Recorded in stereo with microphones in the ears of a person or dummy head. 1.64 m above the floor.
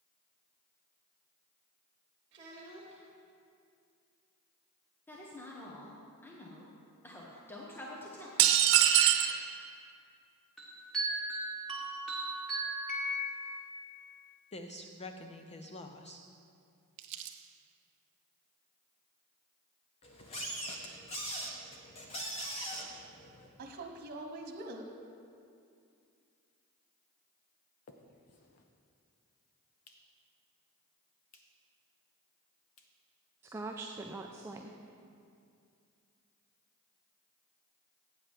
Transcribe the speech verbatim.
That is not all. I know. Oh, don't trouble to tell. This reckoning his loss. I hope he always will. Scotch but not slain.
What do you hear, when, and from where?
2.3 s a child speaking: 30° right (ahead or behind), 1.8 m
5.1 s a woman speaking: 10° left (ahead or behind), 1.3 m
8.4 s dishes clattering: 55° right (ahead or behind), 1.0 m
10.6 s a chime: centre (ahead or behind), 1.5 m
14.5 s a woman speaking: 30° left (ahead or behind), 0.8 m
17.0 s crumpling: 40° right (ahead or behind), 0.9 m
20.0 s a squeak: 35° left (ahead or behind), 1.3 m
23.6 s a woman speaking: 50° right (ahead or behind), 1.2 m
27.9 s a finger snap: 40° left (ahead or behind), 0.8 m
33.4 s a woman speaking: 10° right (ahead or behind), 0.5 m